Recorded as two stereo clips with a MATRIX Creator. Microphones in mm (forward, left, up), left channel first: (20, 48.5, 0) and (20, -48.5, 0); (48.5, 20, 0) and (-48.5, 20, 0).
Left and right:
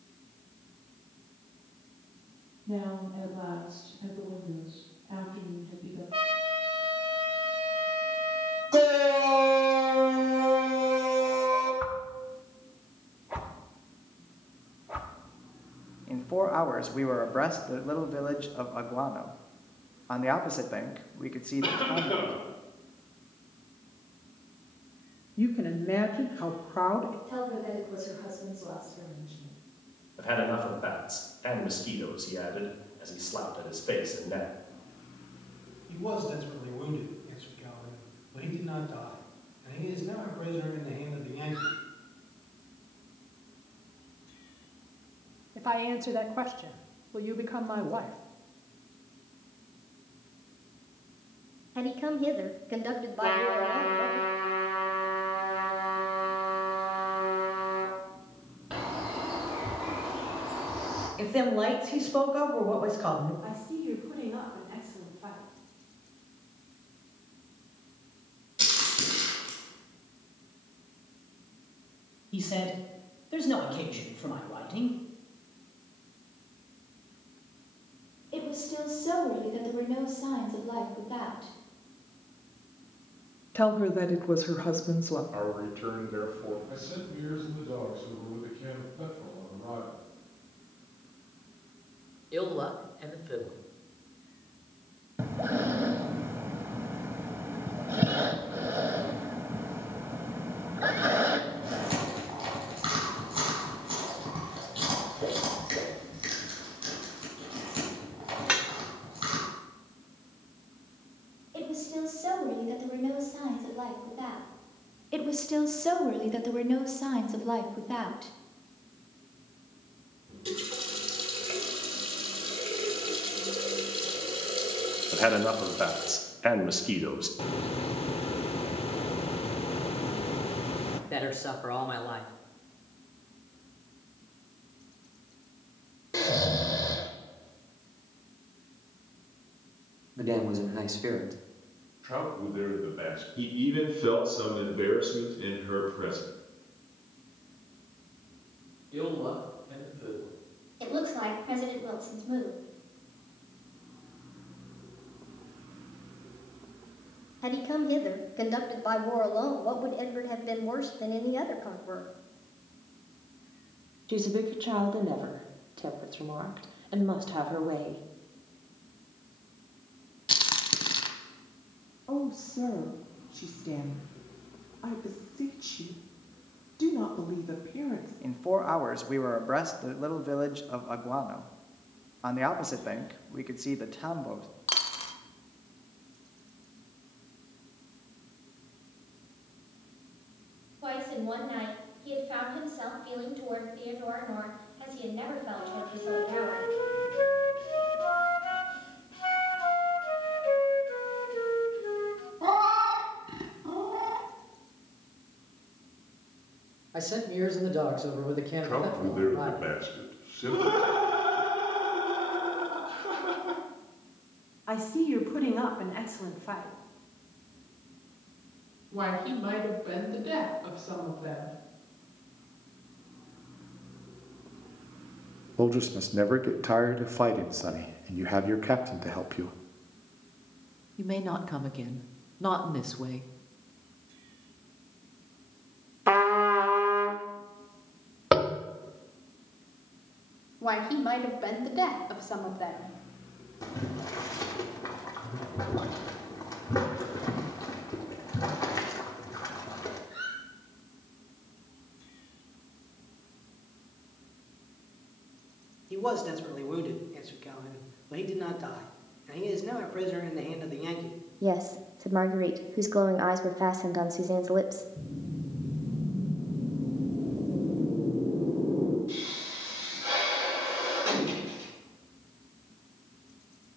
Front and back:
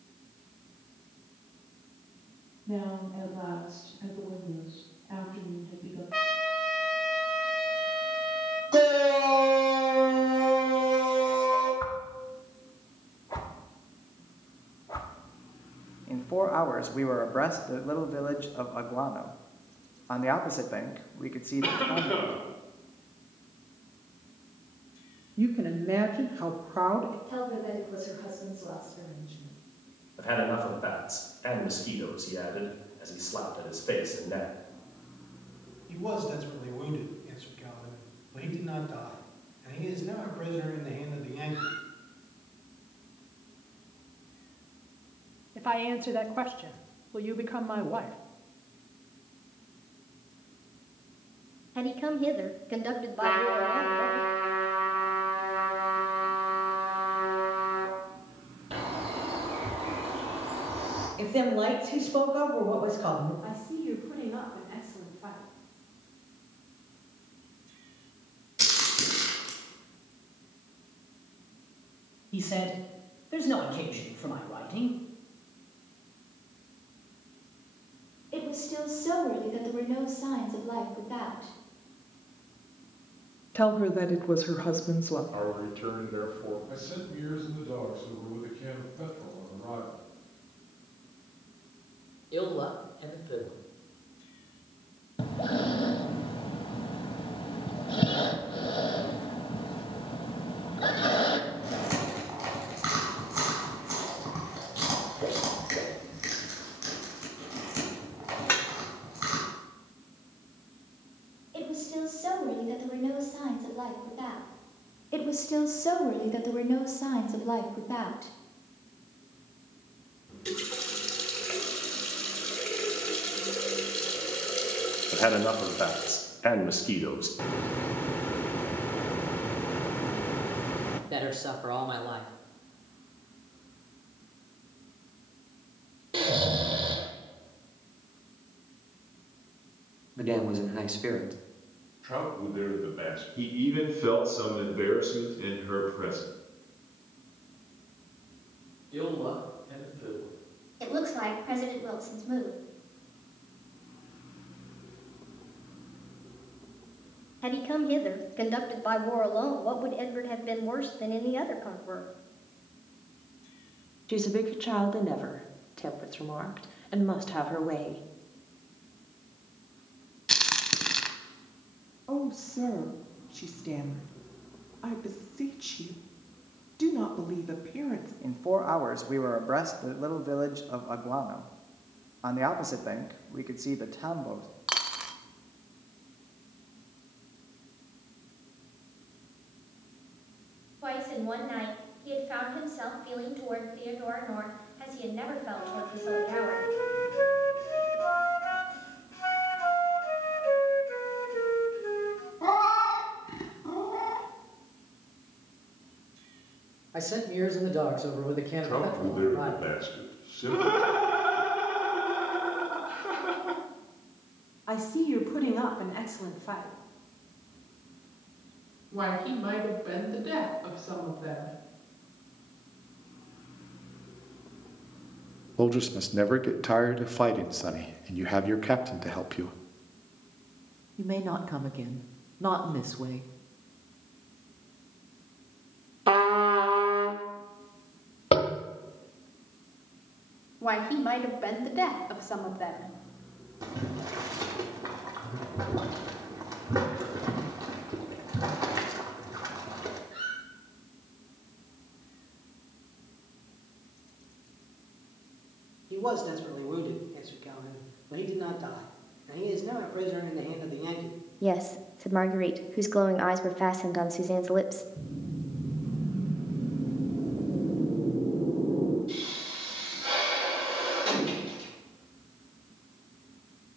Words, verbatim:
Down at last at the windows, afternoon had begun. In four hours we were abreast the little village of Aguano. On the opposite bank, we could see the town. You can imagine how proud. Tell her that it was her husband's last arrangement. I've had enough of bats and mosquitoes, he added, as he slapped at his face and neck. He was desperately wounded, answered Calvin, but he did not die, and he is now a prisoner in the hand of the Yankee. If I answer that question, will you become my wife? Had he come hither, conducted by you alone, if them lights he spoke of were what was covenant. I see you're putting up an excellent fight. He said, there's no occasion for my writing. It was still so early that there were no signs of life without. Tell her that it was her husband's love. Our return, therefore. I sent Mears and the dogs over with a can of petrol on arrival. Ill luck and a fiddle. It was still so early that there were no signs of life without. It was still so early that there were no signs of life without. I've had enough of bats and mosquitoes. Better suffer all my life. Madame was in high spirits. Trout were there at the bash. He even felt some embarrassment in her presence. Ill luck and a fiddle. It looks like President Wilson's move. Had he come hither, conducted by war alone, what would Edward have been worse than any other conqueror? She's a bigger child than ever, Temperance remarked, and must have her way. Oh, sir, she stammered, I beseech you, do not believe appearance. In four hours we were abreast the little village of Aguano. On the opposite bank, we could see the Tambos. Twice in one night, he had found himself feeling toward Theodora North as he had never felt toward Priscilla Howard. I sent Mears and the dogs over with a can of petrol. Trout were there in the basket. Simple. I see you're putting up an excellent fight. Why, he might have been the death of some of them. Soldiers must never get tired of fighting, Sonny, and you have your captain to help you. You may not come again. Not in this way. Why, he might have been the death of some of them. He was desperately wounded, answered Calvin, but he did not die, and he is now a prisoner in the hand of the Yankee. Yes, said Marguerite, whose glowing eyes were fastened on Suzanne's lips.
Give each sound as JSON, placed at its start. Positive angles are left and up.
{"t": 2.7, "sound": "a woman speaking", "azimuth_deg": -120, "distance_m": 4.5}
{"t": 6.1, "sound": "a trumpet", "azimuth_deg": -90, "distance_m": 1.9}
{"t": 8.7, "sound": "a shout", "azimuth_deg": -140, "distance_m": 3.5}
{"t": 11.8, "sound": "a whoosh", "azimuth_deg": -20, "distance_m": 1.2}
{"t": 16.1, "sound": "a man speaking", "azimuth_deg": 30, "distance_m": 0.8}
{"t": 21.6, "sound": "a cough", "azimuth_deg": 75, "distance_m": 2.5}
{"t": 25.4, "sound": "a woman speaking", "azimuth_deg": 140, "distance_m": 0.7}
{"t": 27.3, "sound": "a woman speaking", "azimuth_deg": -160, "distance_m": 4.5}
{"t": 30.2, "sound": "a man speaking", "azimuth_deg": 55, "distance_m": 3.0}
{"t": 35.9, "sound": "a man speaking", "azimuth_deg": 95, "distance_m": 3.5}
{"t": 41.5, "sound": "a squeak", "azimuth_deg": 180, "distance_m": 2.5}
{"t": 45.5, "sound": "a woman speaking", "azimuth_deg": -120, "distance_m": 0.7}
{"t": 51.8, "sound": "a woman speaking", "azimuth_deg": -130, "distance_m": 0.7}
{"t": 53.2, "sound": "a trumpet", "azimuth_deg": 105, "distance_m": 2.5}
{"t": 58.7, "sound": "a bird", "azimuth_deg": -170, "distance_m": 3.5}
{"t": 61.2, "sound": "a woman speaking", "azimuth_deg": -170, "distance_m": 2.5}
{"t": 63.4, "sound": "a woman speaking", "azimuth_deg": -140, "distance_m": 2.0}
{"t": 68.6, "sound": "a crack", "azimuth_deg": -125, "distance_m": 4.0}
{"t": 72.3, "sound": "a man speaking", "azimuth_deg": 65, "distance_m": 3.0}
{"t": 78.3, "sound": "a woman speaking", "azimuth_deg": 70, "distance_m": 2.5}
{"t": 83.5, "sound": "a woman speaking", "azimuth_deg": 50, "distance_m": 0.8}
{"t": 85.3, "sound": "a man speaking", "azimuth_deg": -150, "distance_m": 2.5}
{"t": 86.7, "sound": "a man speaking", "azimuth_deg": -135, "distance_m": 4.5}
{"t": 92.3, "sound": "a man speaking", "azimuth_deg": 5, "distance_m": 1.6}
{"t": 95.2, "sound": "breathing", "azimuth_deg": -25, "distance_m": 0.8}
{"t": 101.6, "sound": "chewing", "azimuth_deg": -120, "distance_m": 4.5}
{"t": 108.4, "sound": "dripping", "azimuth_deg": -25, "distance_m": 1.3}
{"t": 111.5, "sound": "a woman speaking", "azimuth_deg": -145, "distance_m": 3.5}
{"t": 115.1, "sound": "a woman speaking", "azimuth_deg": 10, "distance_m": 1.2}
{"t": 120.3, "sound": "a running tap", "azimuth_deg": -80, "distance_m": 1.3}
{"t": 125.1, "sound": "a man speaking", "azimuth_deg": -10, "distance_m": 0.8}
{"t": 127.4, "sound": "a hiss", "azimuth_deg": 70, "distance_m": 0.6}
{"t": 131.1, "sound": "a man speaking", "azimuth_deg": 155, "distance_m": 1.2}
{"t": 136.1, "sound": "snoring", "azimuth_deg": 145, "distance_m": 0.7}
{"t": 140.2, "sound": "a man speaking", "azimuth_deg": -110, "distance_m": 1.2}
{"t": 142.0, "sound": "a man speaking", "azimuth_deg": -140, "distance_m": 4.0}
{"t": 143.4, "sound": "a man speaking", "azimuth_deg": -120, "distance_m": 5.5}
{"t": 148.9, "sound": "a man speaking", "azimuth_deg": -140, "distance_m": 3.5}
{"t": 150.8, "sound": "a woman speaking", "azimuth_deg": -125, "distance_m": 3.0}
{"t": 157.4, "sound": "a woman speaking", "azimuth_deg": 60, "distance_m": 1.0}
{"t": 164.1, "sound": "a woman speaking", "azimuth_deg": -80, "distance_m": 1.0}
{"t": 170.3, "sound": "a crack", "azimuth_deg": 85, "distance_m": 0.6}
{"t": 172.1, "sound": "a woman speaking", "azimuth_deg": 90, "distance_m": 0.9}
{"t": 178.2, "sound": "a man speaking", "azimuth_deg": -175, "distance_m": 0.6}
{"t": 184.7, "sound": "a dropped coin", "azimuth_deg": 100, "distance_m": 0.8}
{"t": 190.8, "sound": "a woman speaking", "azimuth_deg": -115, "distance_m": 3.5}
{"t": 195.6, "sound": "a flute", "azimuth_deg": 60, "distance_m": 0.8}
{"t": 202.4, "sound": "a cat meowing", "azimuth_deg": -50, "distance_m": 0.9}
{"t": 206.9, "sound": "a man speaking", "azimuth_deg": -130, "distance_m": 1.6}
{"t": 208.6, "sound": "a man speaking", "azimuth_deg": 35, "distance_m": 1.6}
{"t": 210.5, "sound": "laughter", "azimuth_deg": -105, "distance_m": 1.8}
{"t": 214.7, "sound": "a woman speaking", "azimuth_deg": 40, "distance_m": 1.4}
{"t": 218.9, "sound": "a woman speaking", "azimuth_deg": -130, "distance_m": 5.5}
{"t": 225.6, "sound": "a man speaking", "azimuth_deg": -90, "distance_m": 0.6}
{"t": 231.0, "sound": "a woman speaking", "azimuth_deg": 165, "distance_m": 0.7}
{"t": 236.1, "sound": "a trumpet", "azimuth_deg": -155, "distance_m": 0.7}
{"t": 238.3, "sound": "tapping", "azimuth_deg": 0, "distance_m": 1.0}
{"t": 240.6, "sound": "a woman speaking", "azimuth_deg": 60, "distance_m": 1.3}
{"t": 243.6, "sound": "boiling", "azimuth_deg": 135, "distance_m": 1.2}
{"t": 250.1, "sound": "a squeak", "azimuth_deg": -150, "distance_m": 5.0}
{"t": 255.9, "sound": "a man speaking", "azimuth_deg": 180, "distance_m": 1.6}
{"t": 261.4, "sound": "a woman speaking", "azimuth_deg": -85, "distance_m": 0.7}
{"t": 265.0, "sound": "a whoosh", "azimuth_deg": -160, "distance_m": 2.5}
{"t": 269.1, "sound": "a pop", "azimuth_deg": -150, "distance_m": 5.5}